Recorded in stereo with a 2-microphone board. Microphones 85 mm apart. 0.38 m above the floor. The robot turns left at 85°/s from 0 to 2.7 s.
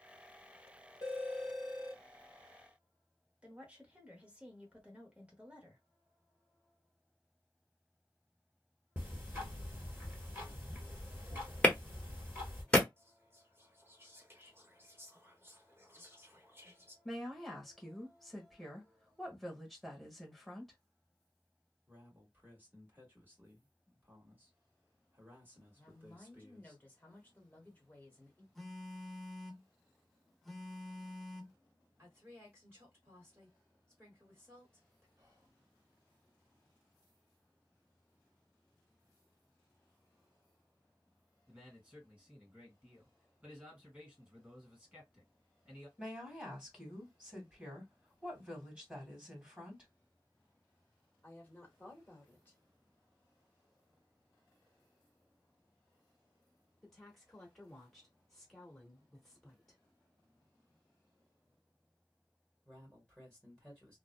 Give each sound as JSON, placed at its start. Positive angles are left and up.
{"t": 1.0, "sound": "a phone ringing", "azimuth_deg": 50, "distance_m": 1.0}
{"t": 3.4, "sound": "a woman speaking", "side_deg": -15, "distance_m": 0.9}
{"t": 9.0, "sound": "ticking", "side_deg": -25, "distance_m": 1.3}
{"t": 11.6, "sound": "a clap", "side_deg": 10, "distance_m": 1.1}
{"t": 13.0, "sound": "whispering", "side_deg": -25, "distance_m": 0.8}
{"t": 17.1, "sound": "a woman speaking", "side_deg": 0, "distance_m": 1.2}
{"t": 21.9, "sound": "a man speaking", "side_deg": -20, "distance_m": 1.5}
{"t": 25.8, "sound": "a woman speaking", "side_deg": 20, "distance_m": 1.2}
{"t": 28.6, "sound": "a phone buzzing", "side_deg": 0, "distance_m": 0.6}
{"t": 32.0, "sound": "a woman speaking", "side_deg": -30, "distance_m": 1.8}
{"t": 35.2, "sound": "whispering", "side_deg": -40, "distance_m": 1.8}
{"t": 41.5, "sound": "a man speaking", "side_deg": -20, "distance_m": 2.0}
{"t": 46.0, "sound": "a woman speaking", "side_deg": -15, "distance_m": 1.6}
{"t": 51.2, "sound": "a woman speaking", "side_deg": 20, "distance_m": 1.2}
{"t": 56.8, "sound": "a woman speaking", "side_deg": 5, "distance_m": 0.9}
{"t": 62.6, "sound": "a man speaking", "side_deg": 0, "distance_m": 1.3}